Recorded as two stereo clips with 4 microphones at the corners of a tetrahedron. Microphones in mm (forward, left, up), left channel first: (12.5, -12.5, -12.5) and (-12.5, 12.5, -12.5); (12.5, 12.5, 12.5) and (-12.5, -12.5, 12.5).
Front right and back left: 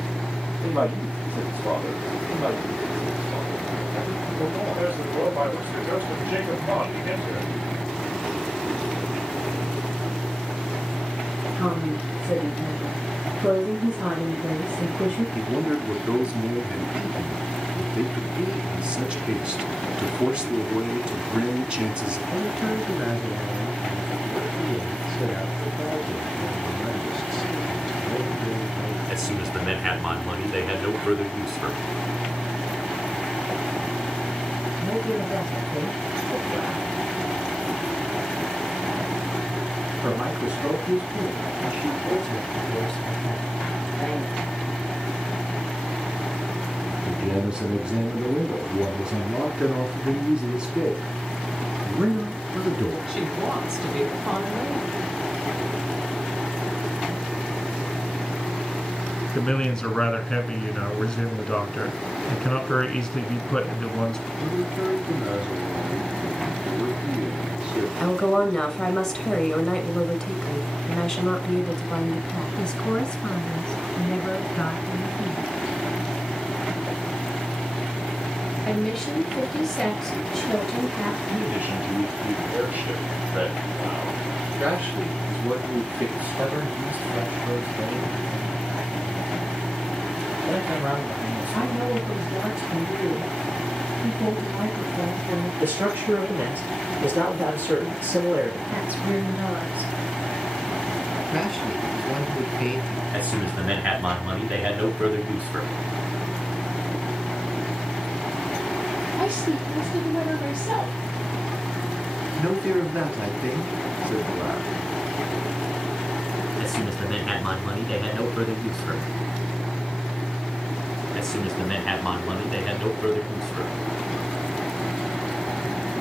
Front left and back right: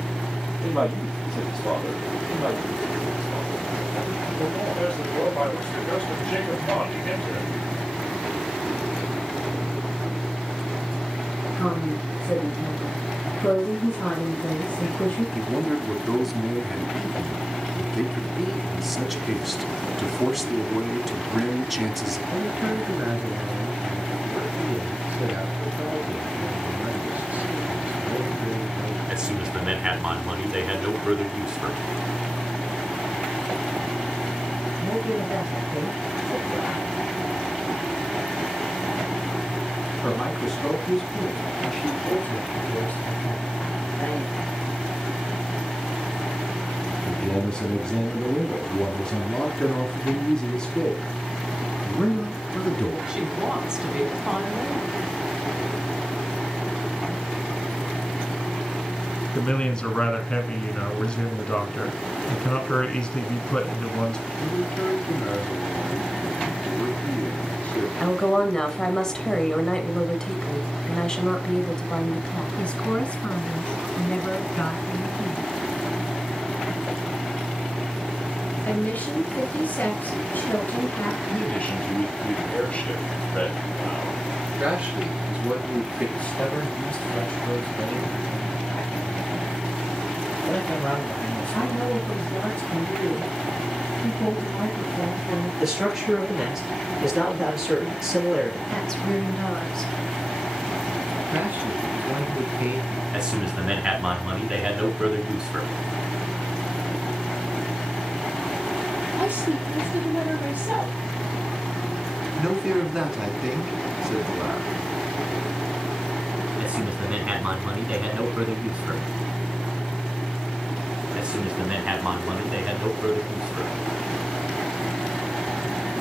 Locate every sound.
0.6 s a man speaking: 125° left, 4 m
2.3 s a man speaking: 175° left, 3.5 m
4.7 s a man speaking: 110° left, 5 m
11.5 s a woman speaking: 85° left, 2.5 m
15.3 s a man speaking: 140° left, 1.1 m
22.3 s a man speaking: 150° right, 2 m
29.1 s a man speaking: 155° right, 1.1 m
34.8 s a man speaking: 140° right, 1.6 m
40.0 s a man speaking: 120° left, 1.3 m
42.0 s a man speaking: 40° left, 2.5 m
46.9 s a man speaking: 95° left, 1.2 m
53.1 s a woman speaking: 175° right, 1.4 m
59.4 s a man speaking: 10° left, 1.7 m
64.4 s a man speaking: 75° left, 1.7 m
68.0 s a woman speaking: 15° left, 1.2 m
72.6 s a woman speaking: 10° left, 1.4 m
78.7 s a woman speaking: 40° left, 2.5 m
81.3 s a man speaking: 90° left, 3.5 m
84.6 s a man speaking: 160° left, 4 m
86.2 s a man speaking: 95° left, 4 m
91.5 s a woman speaking: 80° left, 2.5 m
95.6 s a man speaking: 145° left, 3.5 m
98.7 s a woman speaking: 110° left, 2 m
101.3 s a man speaking: 140° right, 2.5 m
103.1 s a man speaking: 165° left, 2.5 m
109.2 s a woman speaking: 175° left, 3 m
112.4 s a man speaking: 160° left, 1.6 m
116.6 s a man speaking: 120° right, 1.5 m
121.2 s a man speaking: 135° right, 1.8 m